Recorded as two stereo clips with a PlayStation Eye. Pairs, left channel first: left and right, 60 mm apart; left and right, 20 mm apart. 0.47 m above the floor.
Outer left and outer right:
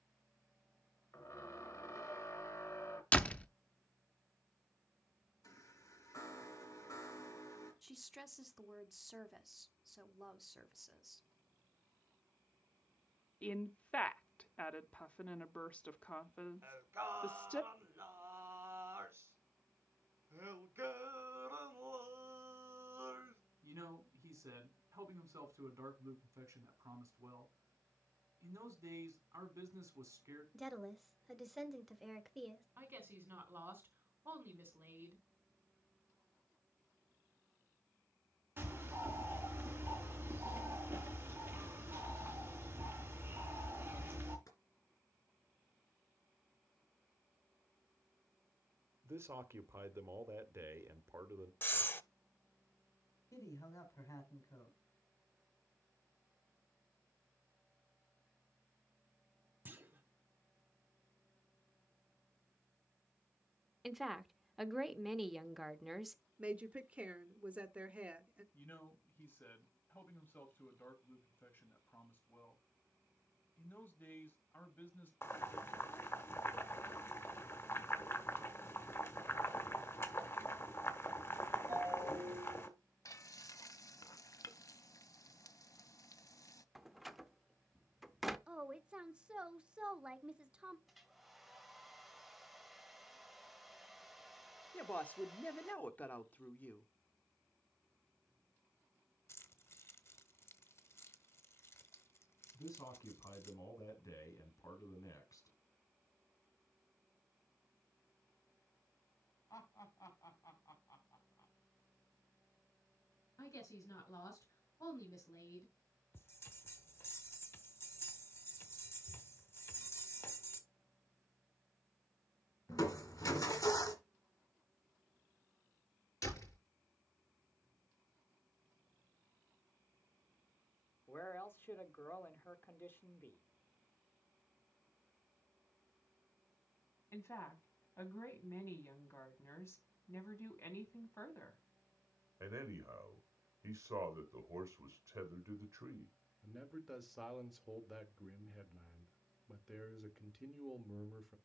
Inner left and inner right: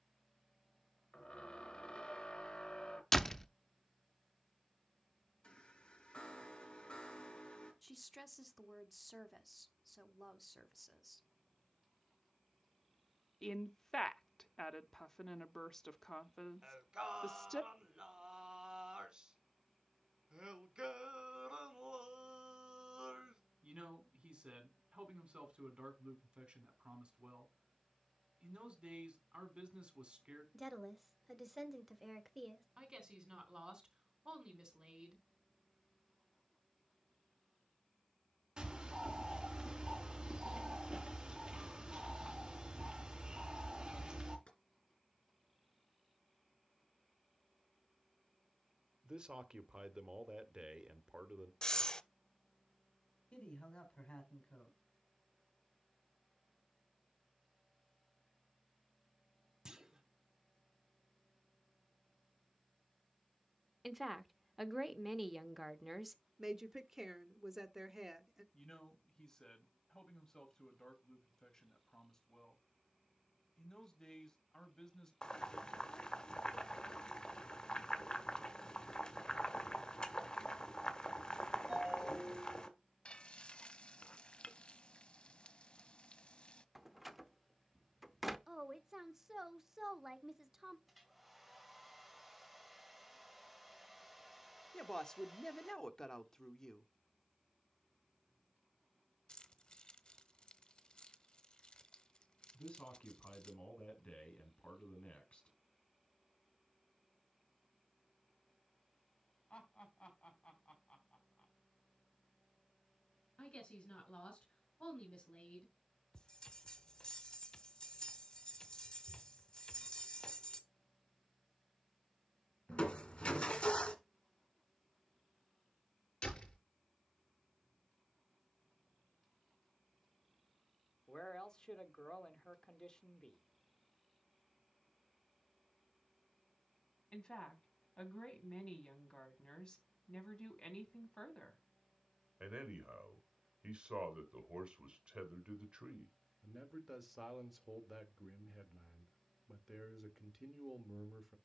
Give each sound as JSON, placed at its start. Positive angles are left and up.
{"t": 1.1, "sound": "a squeak", "side_deg": 55, "distance_m": 1.3}
{"t": 3.1, "sound": "a door slam", "side_deg": 25, "distance_m": 0.7}
{"t": 5.4, "sound": "a chime", "side_deg": 70, "distance_m": 4.0}
{"t": 7.8, "sound": "a woman speaking", "side_deg": 0, "distance_m": 0.9}
{"t": 13.4, "sound": "a woman speaking", "side_deg": 25, "distance_m": 0.7}
{"t": 16.6, "sound": "singing", "side_deg": -45, "distance_m": 1.7}
{"t": 23.6, "sound": "a man speaking", "side_deg": -60, "distance_m": 3.5}
{"t": 30.5, "sound": "a woman speaking", "side_deg": 0, "distance_m": 1.7}
{"t": 32.8, "sound": "a woman speaking", "side_deg": -40, "distance_m": 4.0}
{"t": 38.6, "sound": "a bird", "side_deg": -40, "distance_m": 3.5}
{"t": 44.5, "sound": "tapping", "side_deg": 75, "distance_m": 2.5}
{"t": 49.0, "sound": "a man speaking", "side_deg": -45, "distance_m": 1.0}
{"t": 51.6, "sound": "breathing", "side_deg": 35, "distance_m": 0.5}
{"t": 53.3, "sound": "a man speaking", "side_deg": 70, "distance_m": 3.5}
{"t": 59.6, "sound": "a clunk", "side_deg": -35, "distance_m": 1.3}
{"t": 63.8, "sound": "a woman speaking", "side_deg": 0, "distance_m": 1.0}
{"t": 66.4, "sound": "a woman speaking", "side_deg": -20, "distance_m": 0.8}
{"t": 68.5, "sound": "a man speaking", "side_deg": 35, "distance_m": 2.5}
{"t": 75.2, "sound": "boiling", "side_deg": 45, "distance_m": 1.5}
{"t": 81.7, "sound": "a ringtone", "side_deg": -70, "distance_m": 1.3}
{"t": 83.0, "sound": "frying", "side_deg": 65, "distance_m": 0.6}
{"t": 86.8, "sound": "a door slam", "side_deg": 0, "distance_m": 0.8}
{"t": 88.5, "sound": "a woman speaking", "side_deg": -15, "distance_m": 0.9}
{"t": 90.9, "sound": "a hair dryer", "side_deg": -5, "distance_m": 2.0}
{"t": 94.7, "sound": "a woman speaking", "side_deg": 30, "distance_m": 0.8}
{"t": 99.3, "sound": "keys jangling", "side_deg": 50, "distance_m": 0.8}
{"t": 102.5, "sound": "a man speaking", "side_deg": 75, "distance_m": 3.5}
{"t": 109.5, "sound": "laughter", "side_deg": 70, "distance_m": 4.0}
{"t": 113.4, "sound": "a woman speaking", "side_deg": 70, "distance_m": 3.0}
{"t": 116.1, "sound": "a bell", "side_deg": 45, "distance_m": 1.2}
{"t": 122.7, "sound": "crushing", "side_deg": 80, "distance_m": 2.0}
{"t": 126.2, "sound": "a door slam", "side_deg": 70, "distance_m": 5.5}
{"t": 131.1, "sound": "a man speaking", "side_deg": 40, "distance_m": 0.9}
{"t": 137.1, "sound": "a woman speaking", "side_deg": 50, "distance_m": 3.0}
{"t": 142.4, "sound": "a man speaking", "side_deg": -60, "distance_m": 1.9}
{"t": 146.4, "sound": "a man speaking", "side_deg": 0, "distance_m": 1.6}